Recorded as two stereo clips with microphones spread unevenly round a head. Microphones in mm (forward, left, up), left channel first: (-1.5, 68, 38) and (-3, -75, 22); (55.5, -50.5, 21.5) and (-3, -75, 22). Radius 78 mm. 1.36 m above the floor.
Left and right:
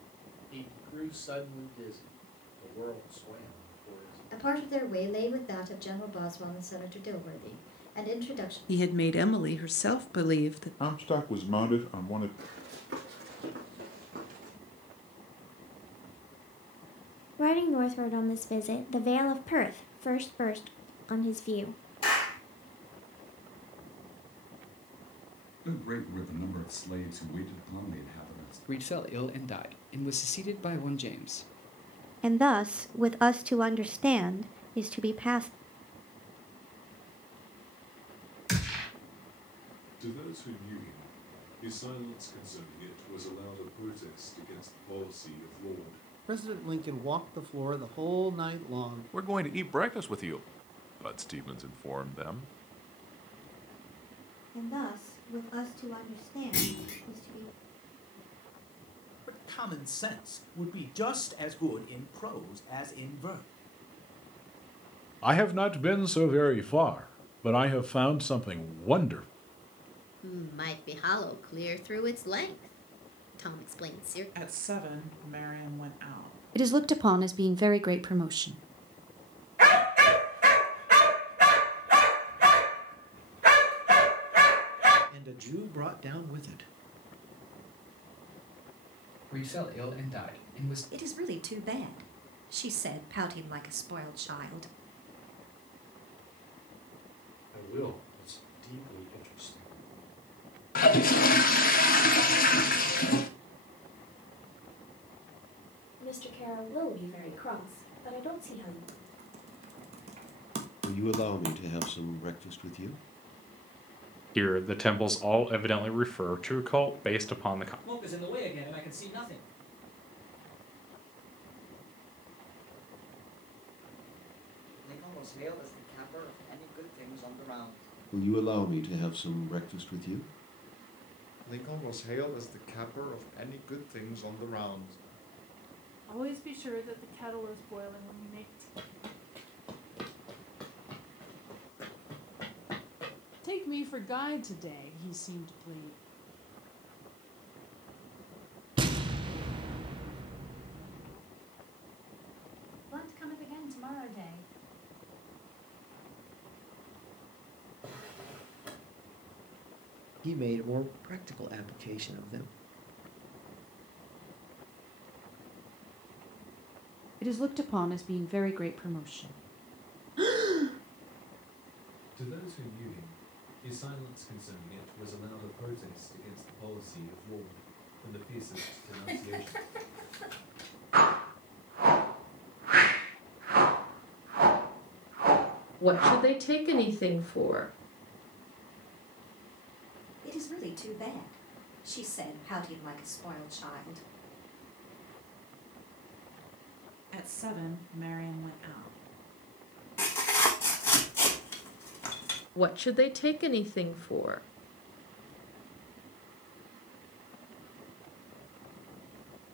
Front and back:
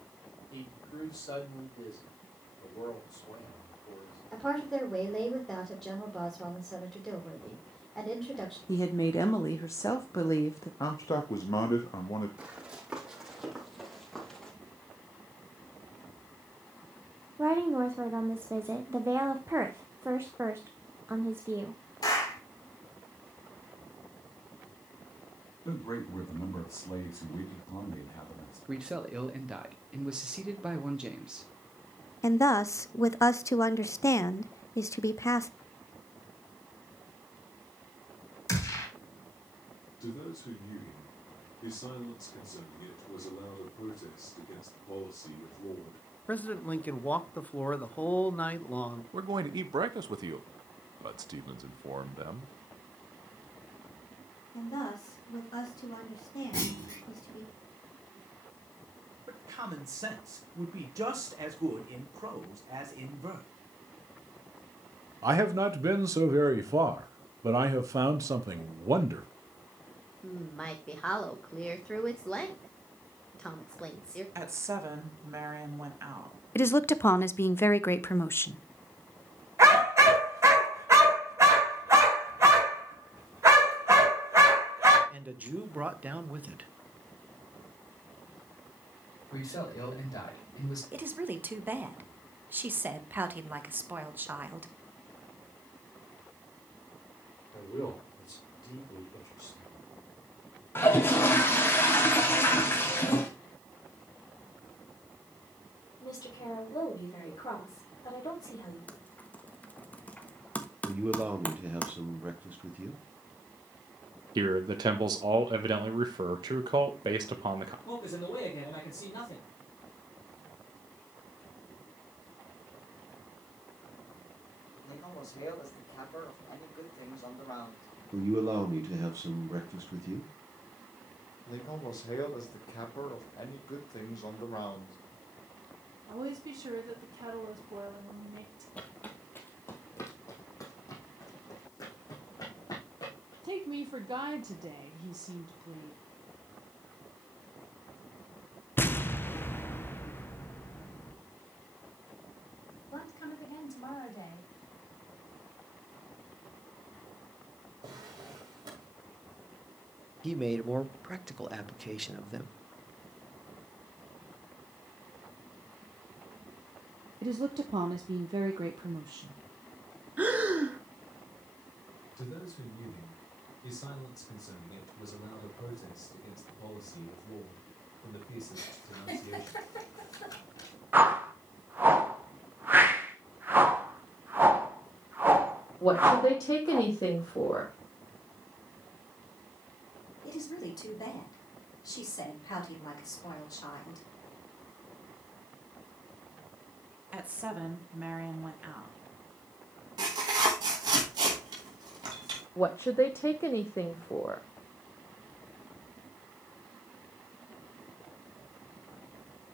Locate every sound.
0.5 s a man speaking: 35° left, 4.5 m
4.3 s a woman speaking: 110° left, 2.0 m
8.7 s a woman speaking: 85° left, 0.7 m
10.8 s a man speaking: 35° left, 0.6 m
12.4 s running footsteps: 90° right, 3.5 m; by 14.5 s 55° right, 2.5 m
17.4 s a woman speaking: 130° left, 0.6 m
22.0 s a clap: 35° left, 4.5 m
25.6 s a man speaking: 80° left, 3 m
28.7 s a man speaking: 125° left, 0.8 m
32.2 s a woman speaking: 10° right, 0.6 m
38.5 s a gunshot: straight ahead, 3 m
40.0 s a man speaking: 55° left, 4.5 m
46.3 s a man speaking: 40° right, 0.6 m
49.1 s a man speaking: straight behind, 0.5 m
54.5 s a woman speaking: 25° left, 3 m
56.5 s a clunk: 80° left, 3 m
59.3 s a man speaking: 150° left, 1.2 m
65.2 s a man speaking: 175° left, 0.8 m
70.2 s a woman speaking: 105° left, 1.0 m
74.3 s a woman speaking: 120° right, 1.7 m
76.5 s a woman speaking: 25° right, 0.6 m
79.6 s a dog barking: 125° right, 2.5 m
85.1 s a man speaking: 95° right, 1.1 m
89.3 s a man speaking: 30° left, 5 m
90.9 s a woman speaking: 100° right, 1.3 m
97.5 s a man speaking: 70° left, 3.5 m
100.8 s a toilet flushing: 80° left, 0.8 m
106.0 s a woman speaking: 50° left, 4.5 m
108.9 s typing on a keyboard: 45° right, 1.4 m
110.8 s a man speaking: 130° left, 0.8 m
114.3 s a man speaking: 175° left, 0.9 m
117.8 s a man speaking: 55° left, 4.5 m
124.8 s a man speaking: 35° left, 4.5 m
128.1 s a man speaking: 145° left, 1.2 m
131.5 s a man speaking: 65° left, 1.4 m
136.1 s a woman speaking: 165° right, 1.1 m
138.8 s footsteps: 35° right, 1.6 m; by 143.3 s 25° left, 4 m
143.4 s a woman speaking: 150° left, 0.6 m
148.8 s an explosion: 35° right, 0.8 m
152.9 s a woman speaking: 5° left, 4 m
157.8 s a drawer: 175° right, 2.5 m
160.2 s a man speaking: 70° right, 0.9 m
167.2 s a woman speaking: straight behind, 0.6 m
170.2 s breathing: 130° right, 0.9 m
172.2 s a man speaking: 10° left, 4 m
178.5 s a giggle: 20° left, 5.5 m
180.9 s a whoosh: 100° right, 1.3 m
185.8 s a woman speaking: 75° left, 2.5 m
190.2 s a woman speaking: 20° left, 4.5 m
197.1 s a woman speaking: 95° right, 1.6 m
200.0 s tearing paper: 160° left, 1.7 m
202.6 s a woman speaking: 95° left, 0.6 m